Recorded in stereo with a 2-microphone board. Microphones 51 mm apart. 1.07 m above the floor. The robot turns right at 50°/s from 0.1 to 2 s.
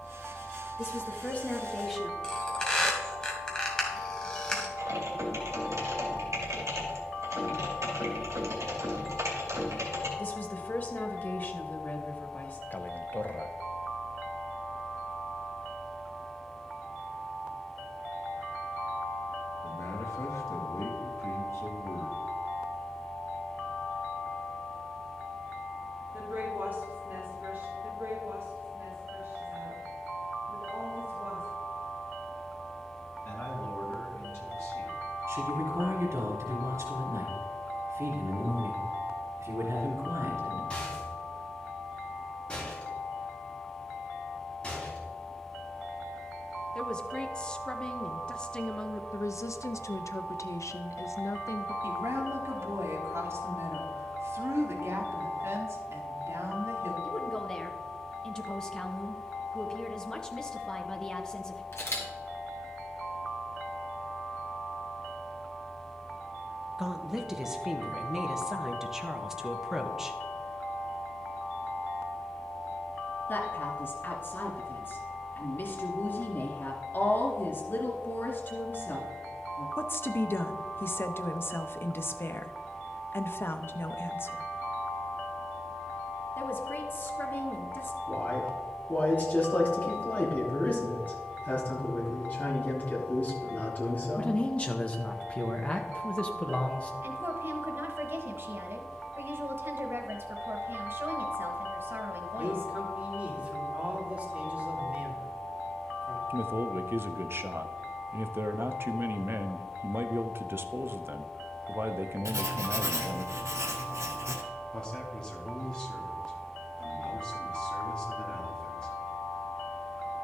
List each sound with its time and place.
0.8 s a woman speaking: 120° left, 1.8 m; by 2.1 s straight behind, 1.8 m
2.2 s a squeak: 15° left (ahead or behind), 2 m
4.8 s typing on a keyboard: 80° right, 2.5 m
10.2 s a woman speaking: 40° left (ahead or behind), 1.3 m
12.7 s a man speaking: 35° left (ahead or behind), 0.5 m
19.6 s a man speaking: 75° left (ahead or behind), 1.9 m
26.1 s a woman speaking: 35° right (ahead or behind), 2.5 m
27.8 s a woman speaking: 50° right (ahead or behind), 2 m
33.2 s a man speaking: 65° left (ahead or behind), 3.5 m
35.3 s a man speaking: 80° right, 3 m
40.7 s a rattle: 20° left (ahead or behind), 3.5 m
46.8 s a woman speaking: 20° left (ahead or behind), 0.8 m
49.1 s a woman speaking: 80° left, 0.7 m
51.8 s a woman speaking: 65° right (ahead or behind), 2 m
57.0 s a woman speaking: 15° left (ahead or behind), 1.0 m
61.7 s a camera shutter: 55° left (ahead or behind), 2.5 m
66.8 s a woman speaking: 5° right (ahead or behind), 1.0 m
73.3 s a woman speaking: 45° left (ahead or behind), 2 m
79.8 s a woman speaking: 50° left (ahead or behind), 0.7 m
86.4 s a woman speaking: 50° left (ahead or behind), 1.3 m
88.1 s a man speaking: 35° left (ahead or behind), 3 m
94.2 s a man speaking: 25° left (ahead or behind), 0.8 m
97.0 s a woman speaking: 50° right (ahead or behind), 1.2 m
102.4 s a man speaking: 25° right (ahead or behind), 2 m
106.3 s a man speaking: 50° right (ahead or behind), 0.7 m
112.2 s writing: 85° right, 1.3 m
114.7 s a man speaking: 20° left (ahead or behind), 2 m